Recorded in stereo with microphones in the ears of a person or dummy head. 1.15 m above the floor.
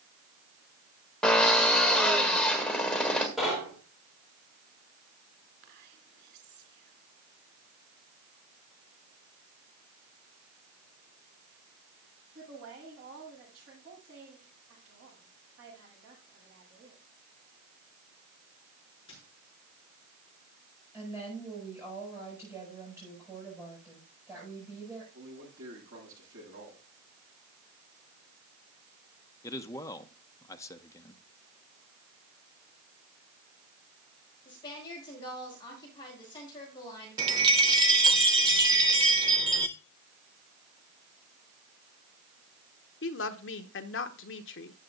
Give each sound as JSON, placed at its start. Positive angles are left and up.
{"t": 1.2, "sound": "a drill", "side_deg": 0, "distance_m": 1.6}
{"t": 3.4, "sound": "knocking", "side_deg": -5, "distance_m": 3.5}
{"t": 5.6, "sound": "whispering", "side_deg": -55, "distance_m": 3.0}
{"t": 12.3, "sound": "a woman speaking", "side_deg": -60, "distance_m": 8.0}
{"t": 19.1, "sound": "a squeak", "side_deg": 25, "distance_m": 7.0}
{"t": 20.9, "sound": "a woman speaking", "side_deg": -15, "distance_m": 7.0}
{"t": 25.1, "sound": "a man speaking", "side_deg": -70, "distance_m": 8.5}
{"t": 29.4, "sound": "a man speaking", "side_deg": 15, "distance_m": 0.6}
{"t": 34.5, "sound": "a woman speaking", "side_deg": 20, "distance_m": 6.0}
{"t": 37.2, "sound": "a chime", "side_deg": -20, "distance_m": 0.7}
{"t": 43.0, "sound": "a woman speaking", "side_deg": 60, "distance_m": 0.9}